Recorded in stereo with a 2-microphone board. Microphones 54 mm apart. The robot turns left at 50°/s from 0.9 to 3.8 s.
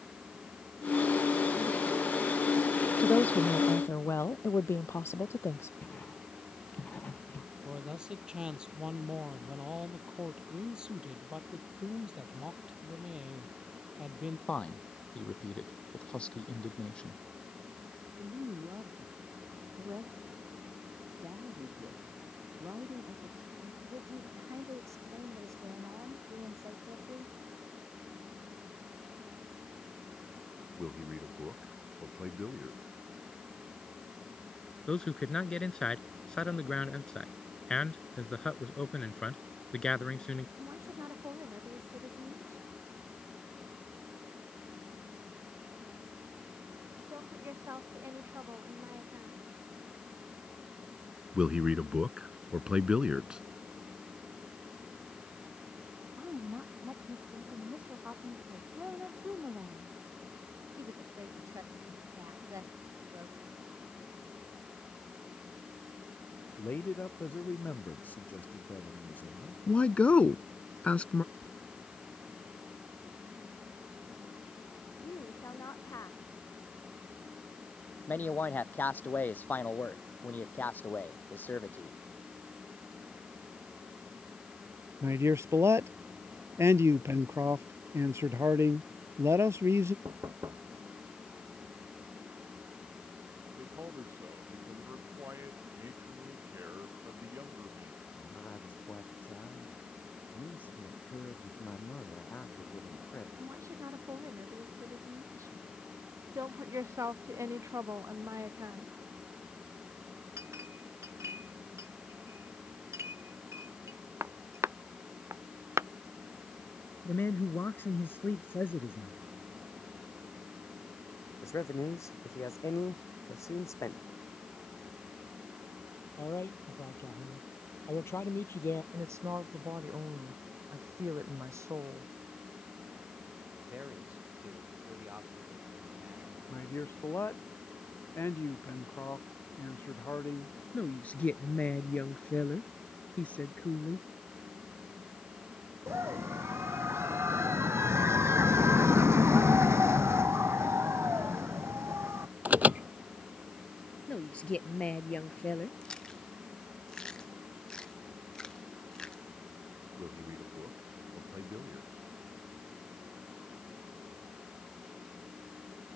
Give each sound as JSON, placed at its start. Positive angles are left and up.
{"t": 3.0, "sound": "a woman speaking", "azimuth_deg": 160}
{"t": 5.8, "sound": "writing", "side_deg": 30}
{"t": 7.7, "sound": "a man speaking", "side_deg": -20}
{"t": 14.5, "sound": "a woman speaking", "side_deg": 20}
{"t": 18.2, "sound": "a woman speaking", "side_deg": -45}
{"t": 23.8, "sound": "a woman speaking", "side_deg": -80}
{"t": 30.8, "sound": "a man speaking", "side_deg": -15}
{"t": 34.9, "sound": "a man speaking", "side_deg": 15}
{"t": 40.6, "sound": "a woman speaking", "side_deg": -65}
{"t": 47.1, "sound": "a woman speaking", "side_deg": -55}
{"t": 51.3, "sound": "a man speaking", "side_deg": -15}
{"t": 56.0, "sound": "a woman speaking", "side_deg": -25}
{"t": 60.8, "sound": "a woman speaking", "side_deg": -80}
{"t": 66.6, "sound": "a man speaking", "side_deg": 30}
{"t": 69.7, "sound": "a woman speaking", "side_deg": 25}
{"t": 71.3, "sound": "tearing paper", "side_deg": 45}
{"t": 75.0, "sound": "a woman speaking", "side_deg": 65}
{"t": 78.1, "sound": "a man speaking", "side_deg": 35}
{"t": 85.0, "sound": "a man speaking", "side_deg": -60}
{"t": 90.0, "sound": "knocking", "side_deg": -85}
{"t": 93.6, "sound": "a man speaking", "side_deg": -55}
{"t": 98.1, "sound": "a woman speaking", "side_deg": 35}
{"t": 103.4, "sound": "a woman speaking", "side_deg": -80}
{"t": 106.3, "sound": "a woman speaking", "side_deg": -65}
{"t": 110.4, "sound": "a clink", "side_deg": -60}
{"t": 117.0, "sound": "a man speaking", "side_deg": 45}
{"t": 121.4, "sound": "a man speaking", "side_deg": 70}
{"t": 126.2, "sound": "a man speaking", "side_deg": 55}
{"t": 128.9, "sound": "a woman speaking", "side_deg": -65}
{"t": 133.7, "sound": "a man speaking", "side_deg": -35}
{"t": 136.5, "sound": "a man speaking", "side_deg": 50}
{"t": 140.7, "sound": "a woman speaking", "side_deg": 30}
{"t": 145.9, "sound": "a scream", "side_deg": -60}
{"t": 152.4, "sound": "an alarm", "side_deg": -30}
{"t": 154.1, "sound": "a woman speaking", "side_deg": 25}
{"t": 155.8, "sound": "chewing", "side_deg": 15}
{"t": 160.0, "sound": "a man speaking", "side_deg": -65}